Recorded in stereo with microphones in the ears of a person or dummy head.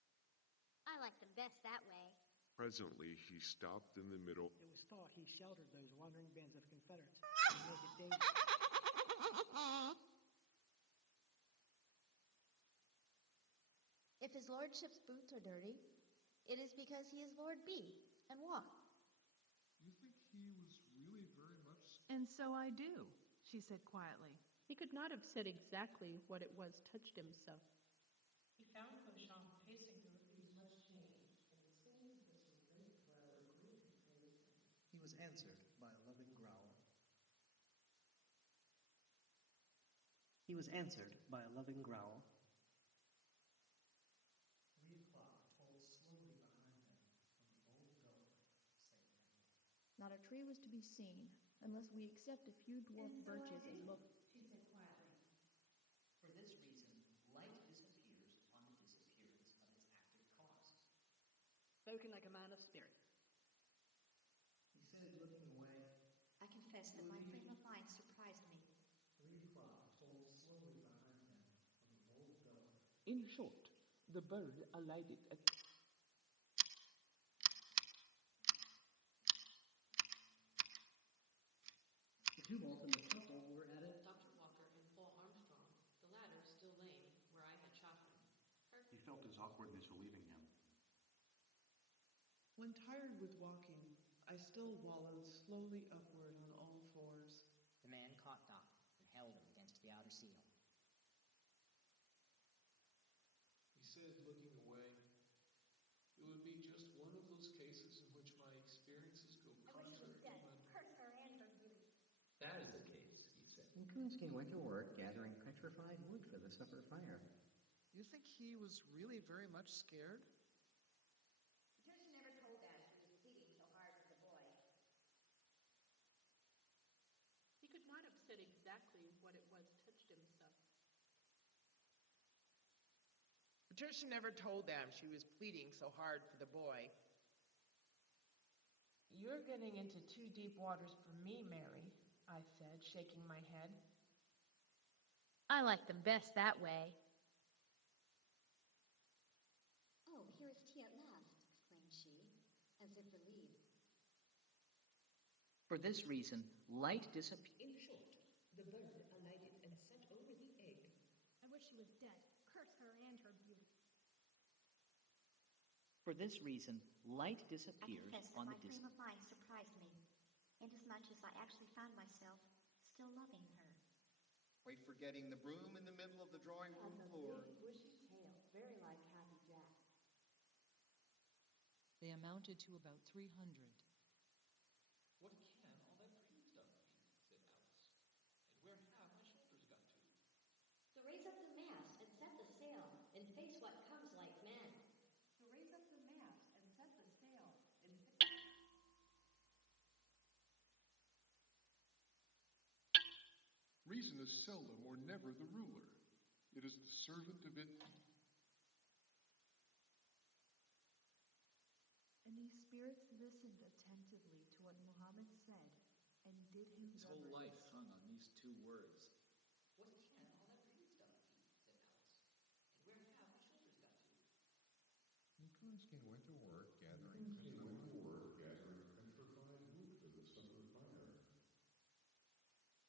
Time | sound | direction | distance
0.9 | a woman speaking | 85° left | 0.6 m
2.6 | a man speaking | 75° left (ahead or behind) | 0.6 m
4.6 | a man speaking | 10° left (ahead or behind) | 1.5 m
7.2 | laughter | 60° right (ahead or behind) | 0.6 m
14.2 | a woman speaking | 30° right (ahead or behind) | 1.2 m
19.8 | a man speaking | 55° left (ahead or behind) | 1.9 m
22.1 | a woman speaking | 70° right (ahead or behind) | 0.5 m
24.7 | a woman speaking | 20° right (ahead or behind) | 0.7 m
28.6 | a woman speaking | 5° left (ahead or behind) | 9 m
30.3 | a woman speaking | 85° right | 7.5 m
34.9 | a man speaking | 25° right (ahead or behind) | 3 m
40.5 | a man speaking | 30° right (ahead or behind) | 0.9 m
44.8 | a man speaking | 60° right (ahead or behind) | 7.5 m
50.0 | a woman speaking | 45° left (ahead or behind) | 0.7 m
53.0 | a woman speaking | 35° right (ahead or behind) | 8.5 m
56.2 | a man speaking | 55° right (ahead or behind) | 8.5 m
61.9 | a man speaking | 10° left (ahead or behind) | 1.5 m
64.7 | a man speaking | 85° right | 4 m
66.4 | a woman speaking | 60° right (ahead or behind) | 3.5 m
69.2 | a man speaking | 80° right | 6.5 m
73.1 | a woman speaking | 25° right (ahead or behind) | 0.6 m
75.5 | scissors | 85° right | 0.7 m
82.4 | a man speaking | 50° left (ahead or behind) | 3 m
84.0 | a woman speaking | 40° right (ahead or behind) | 6 m
88.9 | a man speaking | 30° right (ahead or behind) | 2.5 m
92.6 | a woman speaking | 70° right (ahead or behind) | 2.5 m
97.8 | a man speaking | 25° right (ahead or behind) | 2 m
103.8 | a man speaking | 35° right (ahead or behind) | 5.5 m
109.7 | a woman speaking | 45° right (ahead or behind) | 5 m
112.4 | a man speaking | 15° right (ahead or behind) | 7.5 m
113.8 | a man speaking | 70° right (ahead or behind) | 1.9 m
117.9 | a man speaking | 75° right (ahead or behind) | 0.9 m
121.8 | a woman speaking | 85° right | 4 m
127.6 | a woman speaking | 45° right (ahead or behind) | 1.9 m
133.7 | a woman speaking | 70° right (ahead or behind) | 0.9 m
139.1 | a woman speaking | 20° right (ahead or behind) | 1.4 m
145.5 | a woman speaking | 60° right (ahead or behind) | 0.5 m
150.1 | a woman speaking | 25° left (ahead or behind) | 3 m
155.7 | a man speaking | 45° right (ahead or behind) | 0.8 m
157.6 | a woman speaking | 40° left (ahead or behind) | 6.5 m
161.4 | a woman speaking | 85° right | 1.3 m
166.1 | a man speaking | 30° right (ahead or behind) | 0.6 m
167.8 | a woman speaking | 55° right (ahead or behind) | 2 m
174.7 | a man speaking | 5° right (ahead or behind) | 3 m
176.7 | a woman speaking | 45° right (ahead or behind) | 2.5 m
182.0 | a woman speaking | 35° right (ahead or behind) | 0.8 m
185.2 | a man speaking | 40° right (ahead or behind) | 5.5 m
190.9 | a woman speaking | 40° right (ahead or behind) | 5 m
195.4 | a woman speaking | 40° right (ahead or behind) | 5 m
198.2 | hammering | 60° right (ahead or behind) | 0.5 m
203.8 | a man speaking | 5° left (ahead or behind) | 2 m
207.8 | a microwave | 75° right (ahead or behind) | 2.5 m
212.2 | a woman speaking | 65° right (ahead or behind) | 1.9 m
216.9 | a man speaking | 85° right | 2.5 m
219.8 | a man speaking | 60° right (ahead or behind) | 7 m
225.4 | a man speaking | 55° left (ahead or behind) | 1.4 m
226.9 | a man speaking | 65° right (ahead or behind) | 6 m